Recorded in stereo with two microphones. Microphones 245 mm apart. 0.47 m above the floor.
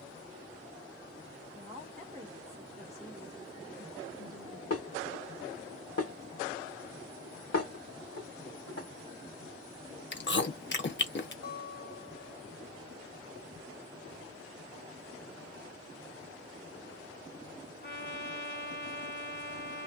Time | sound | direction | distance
1.5 | a woman speaking | 35° right (ahead or behind) | 1.2 m
4.7 | dishes clattering | 65° left (ahead or behind) | 1.2 m
10.1 | chewing | 45° left (ahead or behind) | 0.6 m
11.4 | a guitar | 65° left (ahead or behind) | 1.4 m
17.8 | a trumpet | 45° left (ahead or behind) | 1.0 m